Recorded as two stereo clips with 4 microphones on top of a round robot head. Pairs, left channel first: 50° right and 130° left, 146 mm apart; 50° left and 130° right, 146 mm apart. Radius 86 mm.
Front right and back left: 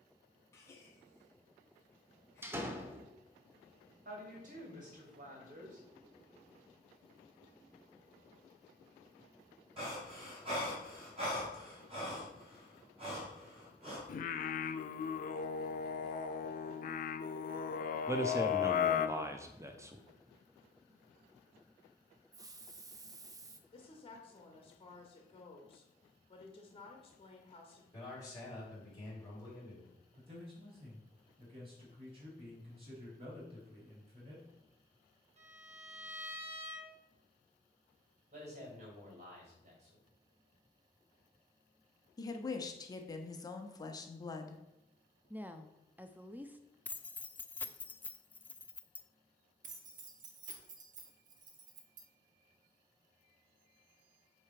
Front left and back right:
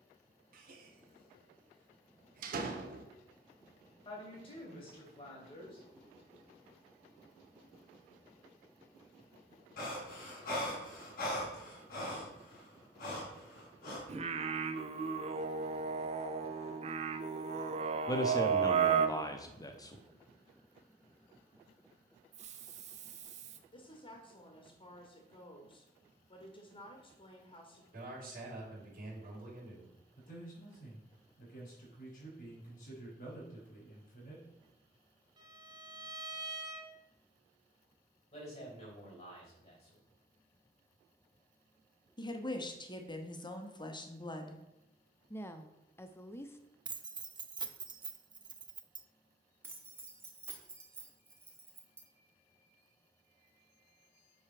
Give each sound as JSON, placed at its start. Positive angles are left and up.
{"t": 0.5, "sound": "a gasp", "azimuth_deg": -120, "distance_m": 1.5}
{"t": 2.4, "sound": "a door slam", "azimuth_deg": -155, "distance_m": 0.9}
{"t": 4.0, "sound": "a woman speaking", "azimuth_deg": 100, "distance_m": 3.0}
{"t": 9.8, "sound": "breathing", "azimuth_deg": 80, "distance_m": 4.5}
{"t": 14.1, "sound": "singing", "azimuth_deg": -85, "distance_m": 0.6}
{"t": 18.1, "sound": "a man speaking", "azimuth_deg": 85, "distance_m": 0.7}
{"t": 22.3, "sound": "a hiss", "azimuth_deg": -165, "distance_m": 0.6}
{"t": 23.7, "sound": "a woman speaking", "azimuth_deg": 5, "distance_m": 1.4}
{"t": 27.9, "sound": "a man speaking", "azimuth_deg": -115, "distance_m": 3.0}
{"t": 30.2, "sound": "a man speaking", "azimuth_deg": 80, "distance_m": 4.5}
{"t": 35.4, "sound": "a violin", "azimuth_deg": 170, "distance_m": 1.6}
{"t": 38.3, "sound": "a man speaking", "azimuth_deg": 95, "distance_m": 4.0}
{"t": 42.2, "sound": "a woman speaking", "azimuth_deg": 5, "distance_m": 1.1}
{"t": 45.3, "sound": "a woman speaking", "azimuth_deg": 80, "distance_m": 0.5}
{"t": 46.9, "sound": "keys jangling", "azimuth_deg": -115, "distance_m": 0.6}
{"t": 49.6, "sound": "keys jangling", "azimuth_deg": 155, "distance_m": 1.1}